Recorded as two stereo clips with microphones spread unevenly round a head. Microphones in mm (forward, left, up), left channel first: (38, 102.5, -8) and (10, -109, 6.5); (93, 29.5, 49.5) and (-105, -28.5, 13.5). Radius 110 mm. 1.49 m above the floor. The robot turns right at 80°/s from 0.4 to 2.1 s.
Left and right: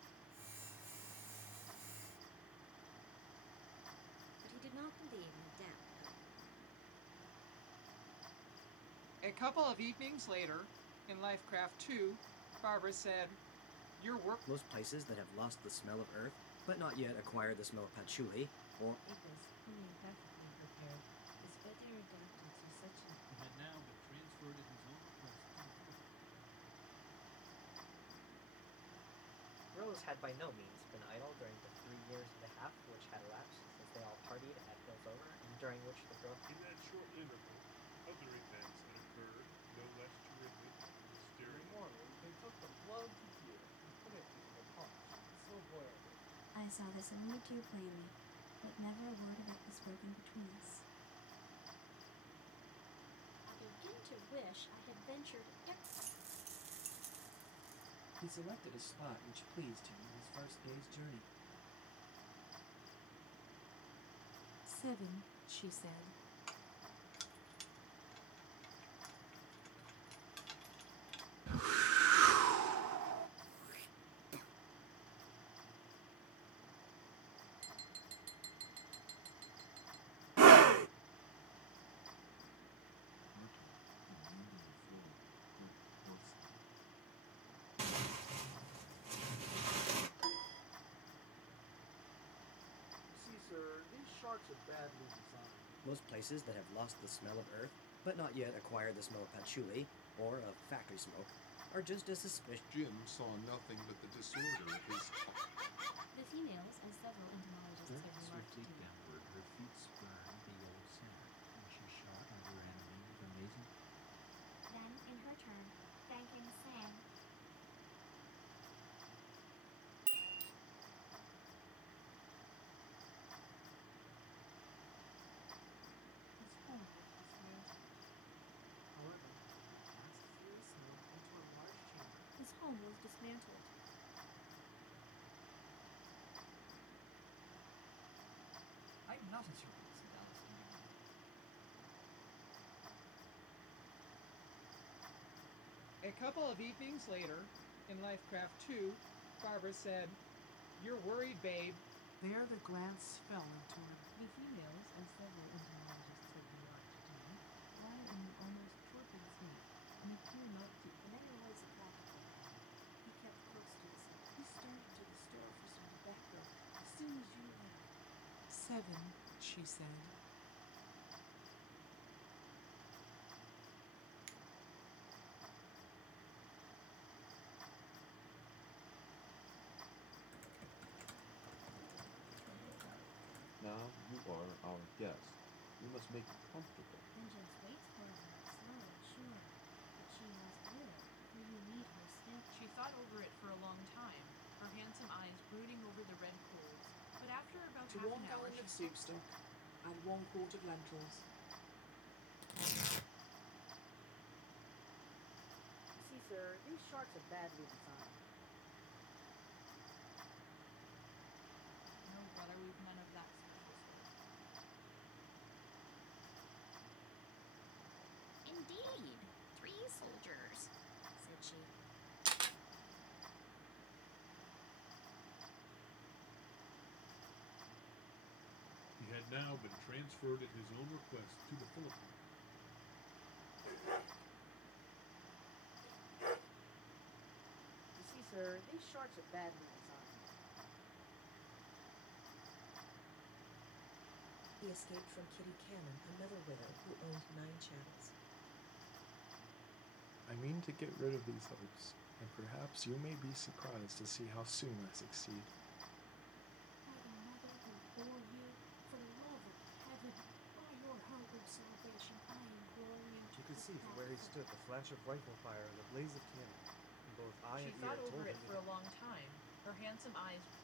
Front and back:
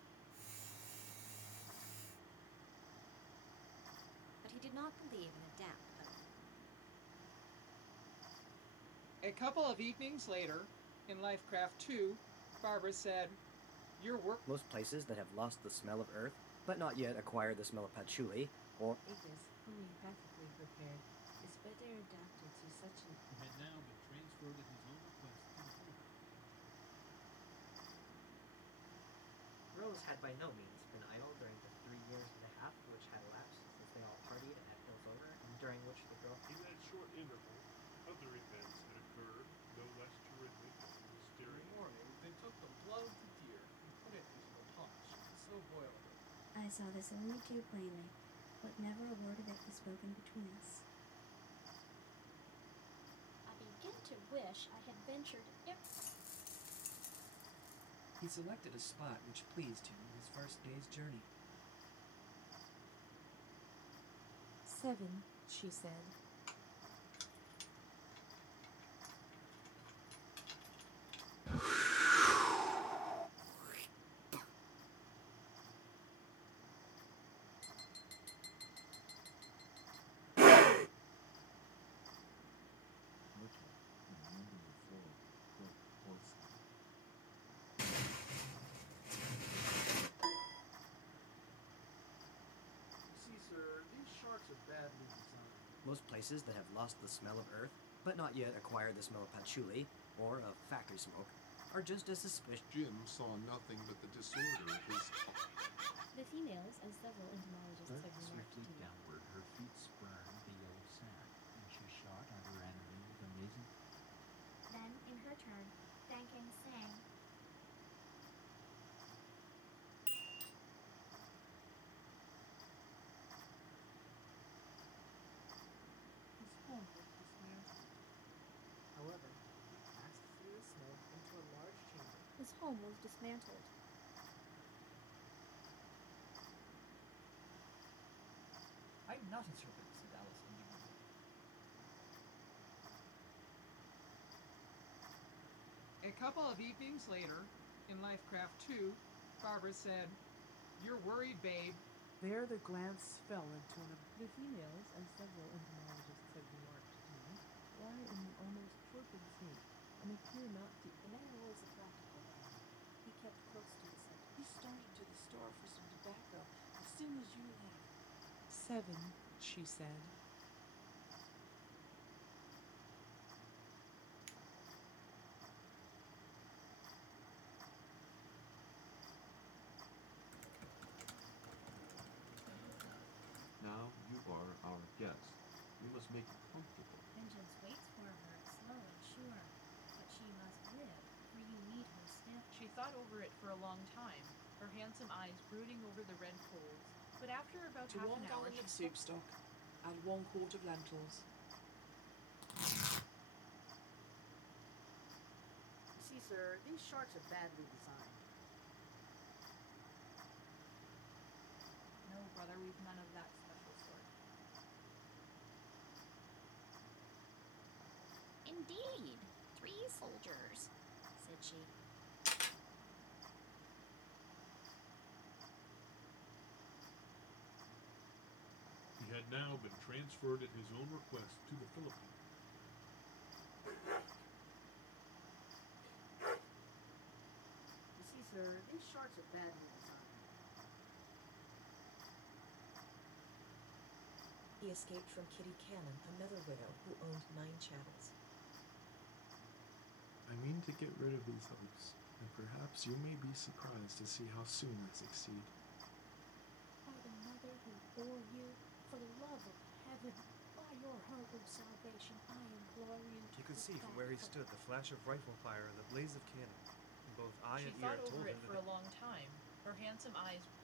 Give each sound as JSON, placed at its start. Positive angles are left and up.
{"t": 4.4, "sound": "a woman speaking", "azimuth_deg": -150, "distance_m": 0.6}
{"t": 9.2, "sound": "a woman speaking", "azimuth_deg": -105, "distance_m": 0.6}
{"t": 14.5, "sound": "a man speaking", "azimuth_deg": 115, "distance_m": 0.6}
{"t": 19.1, "sound": "a woman speaking", "azimuth_deg": 120, "distance_m": 1.8}
{"t": 23.3, "sound": "a man speaking", "azimuth_deg": -15, "distance_m": 2.5}
{"t": 29.7, "sound": "a man speaking", "azimuth_deg": -10, "distance_m": 1.8}
{"t": 36.5, "sound": "a man speaking", "azimuth_deg": -50, "distance_m": 1.7}
{"t": 41.5, "sound": "a man speaking", "azimuth_deg": 165, "distance_m": 1.1}
{"t": 46.5, "sound": "a woman speaking", "azimuth_deg": 70, "distance_m": 1.6}
{"t": 53.5, "sound": "a woman speaking", "azimuth_deg": 125, "distance_m": 1.2}
{"t": 55.8, "sound": "a rattle", "azimuth_deg": -35, "distance_m": 0.7}
{"t": 58.2, "sound": "a man speaking", "azimuth_deg": 155, "distance_m": 1.5}
{"t": 64.7, "sound": "a woman speaking", "azimuth_deg": 115, "distance_m": 0.9}
{"t": 66.5, "sound": "keys jangling", "azimuth_deg": -10, "distance_m": 1.3}
{"t": 71.5, "sound": "a whoosh", "azimuth_deg": -75, "distance_m": 0.6}
{"t": 73.4, "sound": "throat clearing", "azimuth_deg": -150, "distance_m": 0.5}
{"t": 77.6, "sound": "tapping", "azimuth_deg": -80, "distance_m": 2.0}
{"t": 80.4, "sound": "a scream", "azimuth_deg": -110, "distance_m": 0.6}
{"t": 83.3, "sound": "a man speaking", "azimuth_deg": 80, "distance_m": 1.2}
{"t": 87.8, "sound": "tearing paper", "azimuth_deg": -35, "distance_m": 1.6}
{"t": 90.2, "sound": "a piano", "azimuth_deg": -85, "distance_m": 1.3}
{"t": 93.1, "sound": "a man speaking", "azimuth_deg": -15, "distance_m": 1.9}
{"t": 95.8, "sound": "a man speaking", "azimuth_deg": 30, "distance_m": 0.6}
{"t": 102.7, "sound": "a man speaking", "azimuth_deg": 45, "distance_m": 0.7}
{"t": 104.3, "sound": "laughter", "azimuth_deg": 145, "distance_m": 1.8}
{"t": 106.1, "sound": "a woman speaking", "azimuth_deg": 75, "distance_m": 0.8}
{"t": 107.9, "sound": "a man speaking", "azimuth_deg": 95, "distance_m": 2.5}
{"t": 114.7, "sound": "a woman speaking", "azimuth_deg": 65, "distance_m": 1.6}
{"t": 120.1, "sound": "a chime", "azimuth_deg": -70, "distance_m": 1.1}
{"t": 126.4, "sound": "a woman speaking", "azimuth_deg": 90, "distance_m": 2.5}
{"t": 128.9, "sound": "a man speaking", "azimuth_deg": -90, "distance_m": 0.8}
{"t": 132.4, "sound": "a woman speaking", "azimuth_deg": 120, "distance_m": 0.7}
{"t": 139.1, "sound": "a man speaking", "azimuth_deg": -85, "distance_m": 1.3}
{"t": 146.0, "sound": "a woman speaking", "azimuth_deg": 25, "distance_m": 0.5}
{"t": 152.2, "sound": "a woman speaking", "azimuth_deg": 95, "distance_m": 0.9}
{"t": 154.2, "sound": "a woman speaking", "azimuth_deg": 90, "distance_m": 0.7}
{"t": 161.0, "sound": "a woman speaking", "azimuth_deg": 85, "distance_m": 2.0}
{"t": 164.4, "sound": "a woman speaking", "azimuth_deg": 130, "distance_m": 1.1}
{"t": 168.5, "sound": "a woman speaking", "azimuth_deg": 105, "distance_m": 0.6}
{"t": 174.3, "sound": "a finger snap", "azimuth_deg": -105, "distance_m": 0.7}
{"t": 180.3, "sound": "typing on a keyboard", "azimuth_deg": -170, "distance_m": 1.1}
{"t": 183.6, "sound": "a man speaking", "azimuth_deg": 10, "distance_m": 1.1}
{"t": 187.2, "sound": "a woman speaking", "azimuth_deg": 150, "distance_m": 2.0}
{"t": 192.5, "sound": "a woman speaking", "azimuth_deg": 100, "distance_m": 1.1}
{"t": 197.9, "sound": "a woman speaking", "azimuth_deg": 140, "distance_m": 1.4}
{"t": 202.4, "sound": "tearing paper", "azimuth_deg": 25, "distance_m": 1.0}
{"t": 205.9, "sound": "a man speaking", "azimuth_deg": 180, "distance_m": 0.7}
{"t": 212.1, "sound": "a woman speaking", "azimuth_deg": 95, "distance_m": 1.2}
{"t": 218.4, "sound": "a woman speaking", "azimuth_deg": 125, "distance_m": 0.6}
{"t": 222.2, "sound": "a camera shutter", "azimuth_deg": -35, "distance_m": 0.8}
{"t": 229.0, "sound": "a man speaking", "azimuth_deg": 40, "distance_m": 0.9}
{"t": 233.6, "sound": "a dog barking", "azimuth_deg": 30, "distance_m": 1.8}
{"t": 238.0, "sound": "a man speaking", "azimuth_deg": -10, "distance_m": 1.3}
{"t": 244.6, "sound": "a woman speaking", "azimuth_deg": 135, "distance_m": 1.8}
{"t": 250.3, "sound": "a man speaking", "azimuth_deg": -5, "distance_m": 0.9}
{"t": 256.9, "sound": "a woman speaking", "azimuth_deg": -70, "distance_m": 1.5}
{"t": 263.4, "sound": "a man speaking", "azimuth_deg": -175, "distance_m": 0.8}
{"t": 267.6, "sound": "a woman speaking", "azimuth_deg": 140, "distance_m": 1.9}